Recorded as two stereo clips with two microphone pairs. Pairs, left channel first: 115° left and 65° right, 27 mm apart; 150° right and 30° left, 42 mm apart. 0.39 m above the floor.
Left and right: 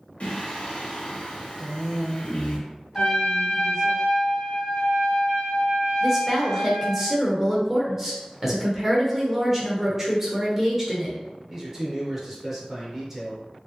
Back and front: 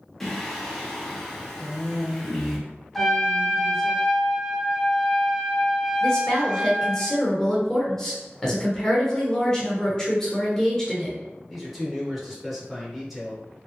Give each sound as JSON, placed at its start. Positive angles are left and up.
{"t": 0.2, "sound": "singing", "azimuth_deg": 125, "distance_m": 1.0}
{"t": 1.6, "sound": "a woman speaking", "azimuth_deg": -70, "distance_m": 1.3}
{"t": 3.0, "sound": "a trumpet", "azimuth_deg": 120, "distance_m": 0.5}
{"t": 6.0, "sound": "a woman speaking", "azimuth_deg": -100, "distance_m": 0.9}
{"t": 11.5, "sound": "a man speaking", "azimuth_deg": -45, "distance_m": 1.2}